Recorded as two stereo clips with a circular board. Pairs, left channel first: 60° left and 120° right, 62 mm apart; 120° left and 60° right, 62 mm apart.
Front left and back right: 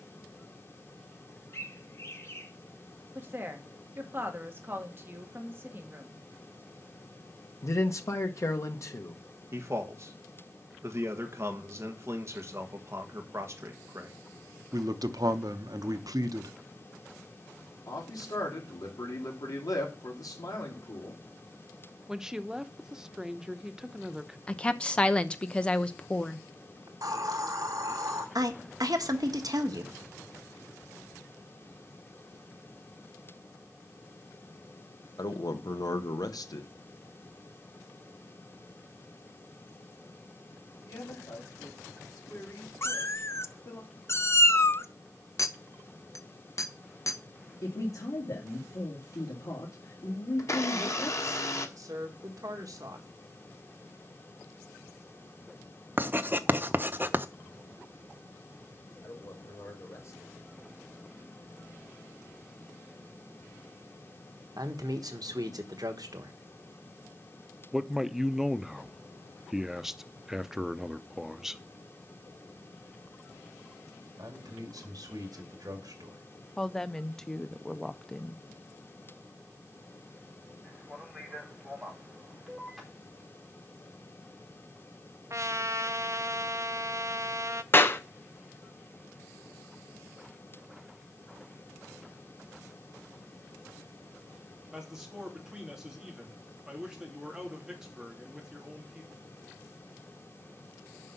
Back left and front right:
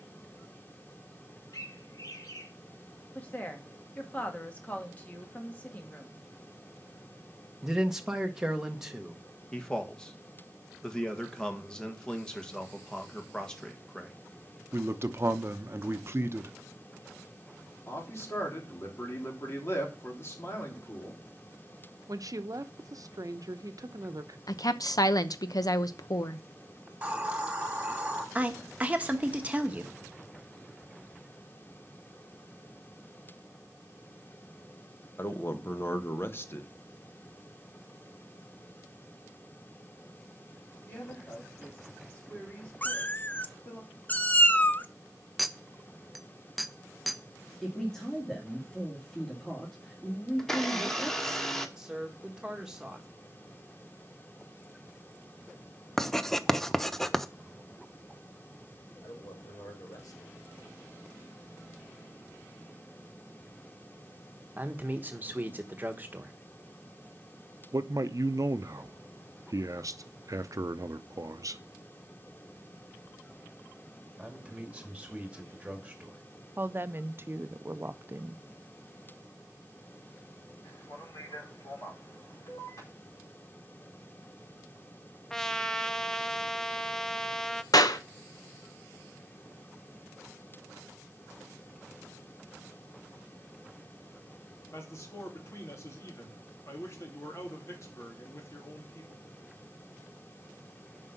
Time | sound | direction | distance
1.5 | a bird | 105° left | 1.4 m
3.1 | a woman speaking | 175° right | 1.7 m
7.6 | a man speaking | 20° left | 0.9 m
9.5 | a man speaking | 165° right | 1.5 m
14.7 | a man speaking | 105° right | 0.8 m
17.9 | a man speaking | 75° left | 3 m
22.1 | a woman speaking | 40° right | 0.7 m
24.5 | a woman speaking | 135° left | 0.8 m
26.9 | a hiss | 130° right | 2.5 m
28.4 | a woman speaking | 125° right | 1.2 m
35.2 | a man speaking | 70° left | 1.0 m
40.9 | a woman speaking | 75° left | 3 m
42.8 | a cat meowing | 70° left | 0.6 m
45.4 | a clink | 30° left | 0.7 m
47.6 | a man speaking | 40° left | 2 m
50.4 | a blender | 40° left | 1.2 m
51.8 | a woman speaking | 140° right | 2.0 m
56.0 | writing | 155° right | 0.5 m
59.0 | a man speaking | 100° left | 4 m
64.6 | a man speaking | 120° right | 1.2 m
67.7 | a man speaking | 35° right | 0.6 m
74.2 | a man speaking | 130° right | 2.0 m
76.6 | a woman speaking | 20° right | 0.6 m
80.6 | a man speaking | 150° left | 4 m
85.3 | a trumpet | 160° right | 0.5 m
87.7 | a clap | 115° left | 0.8 m
94.7 | a man speaking | 160° left | 2.5 m